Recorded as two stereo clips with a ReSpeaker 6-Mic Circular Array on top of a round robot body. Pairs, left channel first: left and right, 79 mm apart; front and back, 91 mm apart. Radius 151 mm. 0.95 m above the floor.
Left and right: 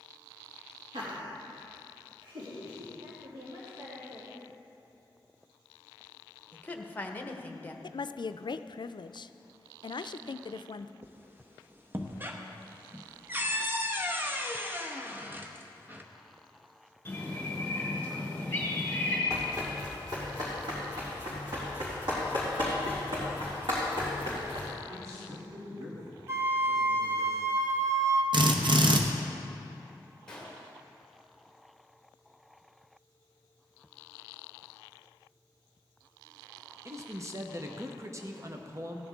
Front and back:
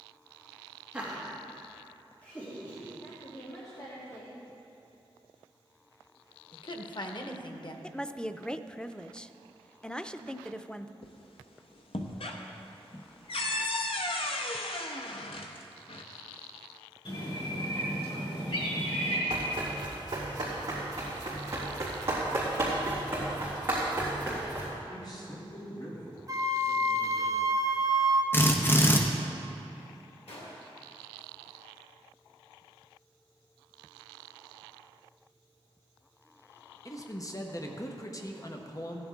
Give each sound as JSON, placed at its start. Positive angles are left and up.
{"t": 0.9, "sound": "laughter", "azimuth_deg": -105, "distance_m": 2.5}
{"t": 3.0, "sound": "a woman speaking", "azimuth_deg": -55, "distance_m": 2.0}
{"t": 6.5, "sound": "a woman speaking", "azimuth_deg": 25, "distance_m": 1.3}
{"t": 7.8, "sound": "a woman speaking", "azimuth_deg": 80, "distance_m": 0.5}
{"t": 11.0, "sound": "a squeak", "azimuth_deg": -25, "distance_m": 0.7}
{"t": 17.1, "sound": "a bird", "azimuth_deg": 20, "distance_m": 3.5}
{"t": 19.3, "sound": "running footsteps", "azimuth_deg": -145, "distance_m": 3.0}
{"t": 24.9, "sound": "a man speaking", "azimuth_deg": -45, "distance_m": 2.5}
{"t": 26.3, "sound": "a flute", "azimuth_deg": -140, "distance_m": 1.2}
{"t": 28.3, "sound": "a drill", "azimuth_deg": -70, "distance_m": 0.9}
{"t": 30.3, "sound": "a gunshot", "azimuth_deg": 10, "distance_m": 2.0}
{"t": 36.9, "sound": "a man speaking", "azimuth_deg": -45, "distance_m": 1.1}